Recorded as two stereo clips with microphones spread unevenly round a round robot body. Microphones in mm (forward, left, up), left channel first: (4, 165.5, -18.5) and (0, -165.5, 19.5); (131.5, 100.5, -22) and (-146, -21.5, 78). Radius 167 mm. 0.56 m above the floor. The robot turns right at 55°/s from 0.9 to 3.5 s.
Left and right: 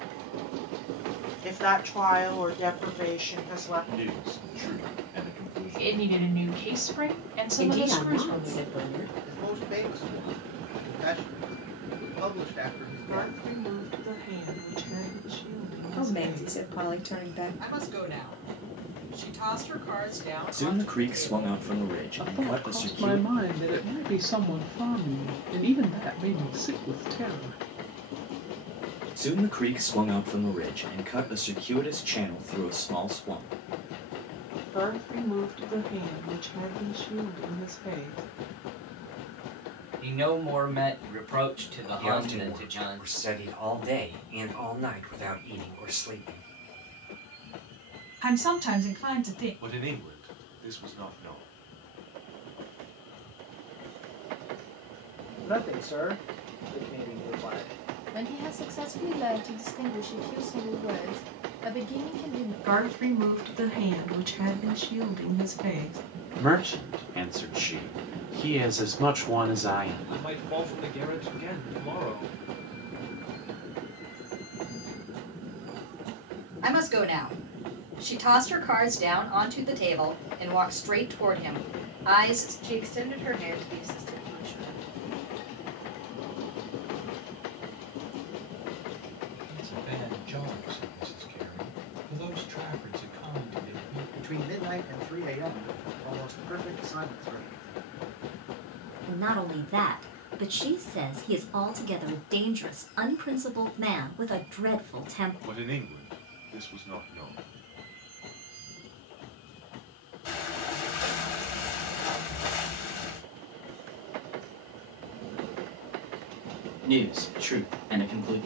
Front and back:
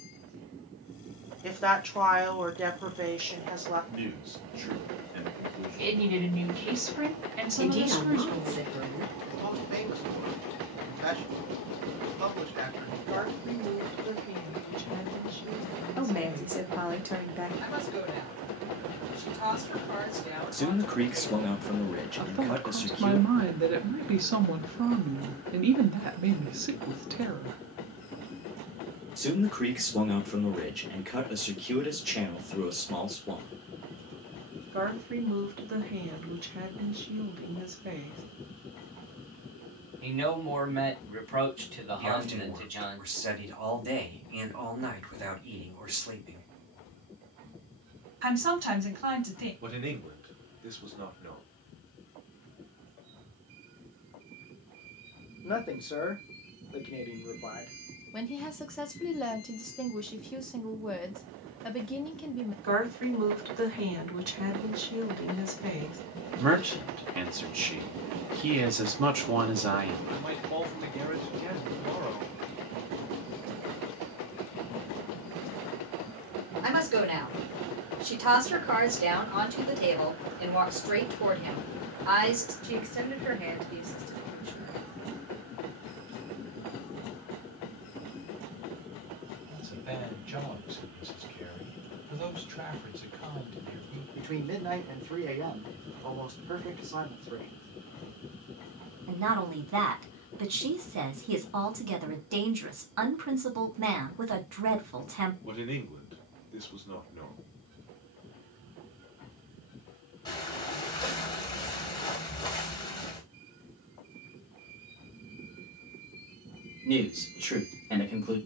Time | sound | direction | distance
1.4 | a woman speaking | 10° left | 0.9 m
3.9 | a man speaking | 150° right | 1.1 m
5.8 | a woman speaking | 115° right | 1.7 m
7.6 | a woman speaking | 155° left | 1.1 m
9.3 | a man speaking | 150° right | 1.0 m
13.1 | a woman speaking | 110° right | 1.7 m
16.0 | a woman speaking | 80° left | 0.7 m
17.6 | a woman speaking | 60° right | 1.6 m
20.5 | a man speaking | 5° right | 0.6 m
22.2 | a woman speaking | 170° right | 0.7 m
29.2 | a man speaking | 5° left | 1.2 m
34.7 | a woman speaking | 140° left | 1.3 m
40.0 | a man speaking | 130° right | 2 m
42.0 | a man speaking | 160° right | 1.7 m
48.2 | a woman speaking | 135° right | 2 m
49.6 | a man speaking | 85° right | 1.0 m
55.4 | a man speaking | 20° left | 0.9 m
58.1 | a woman speaking | 5° right | 0.6 m
62.6 | a woman speaking | 140° right | 2.0 m
66.4 | a man speaking | 170° right | 1.0 m
70.1 | a man speaking | 160° right | 1.1 m
76.6 | a woman speaking | 130° right | 1.9 m
82.6 | a woman speaking | 145° right | 1.6 m
89.5 | a man speaking | 135° right | 2 m
94.2 | a man speaking | 150° right | 2 m
99.1 | a woman speaking | 125° right | 1.0 m
105.5 | a man speaking | 70° right | 1.3 m
110.2 | breathing | 95° left | 0.7 m
116.8 | a man speaking | 60° right | 1.5 m